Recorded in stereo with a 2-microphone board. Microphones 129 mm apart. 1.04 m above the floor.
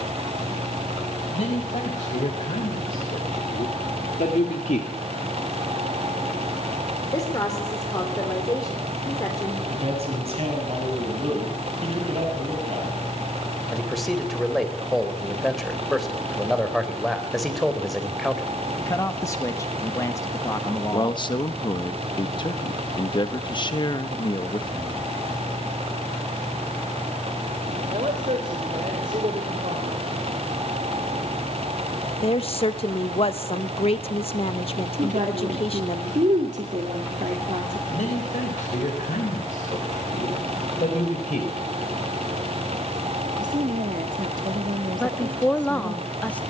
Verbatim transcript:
Many thanks for your kindness, said the youth. Let me begin. This process is called fertilization. Conception. That's his hand all over the room. He took it up and looked at it. And he proceeded to relate the whole of the adventure, bursting into another hearty laugh as he told of his encounter. He cut off the switch and glanced at the clock on the wall. While so employed, the turkey endeavored to share the meal with him. Now let's search this land and see what we can find. There certainly was some great mismanagement in the education of beautiful and cried Martin. Many thanks for your kindness. Let me repeat. But before long, a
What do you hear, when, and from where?
1.3 s a man speaking: 65° left (ahead or behind), 6.5 m; by 5.0 s 60° left (ahead or behind), 3 m
7.1 s a woman speaking: 30° left (ahead or behind), 3.5 m
9.7 s a man speaking: 50° right (ahead or behind), 7 m
13.7 s a man speaking: centre (ahead or behind), 3.5 m
18.8 s a man speaking: 25° left (ahead or behind), 1.6 m
20.9 s a man speaking: 35° left (ahead or behind), 1.4 m
27.9 s a man speaking: 70° right (ahead or behind), 3.5 m
32.2 s a woman speaking: 45° left (ahead or behind), 1.4 m
35.0 s a woman speaking: 70° right (ahead or behind), 3 m
37.9 s a man speaking: 75° left (ahead or behind), 5 m
43.4 s a woman speaking: 80° right, 1.7 m
45.0 s a woman speaking: 10° left (ahead or behind), 1.7 m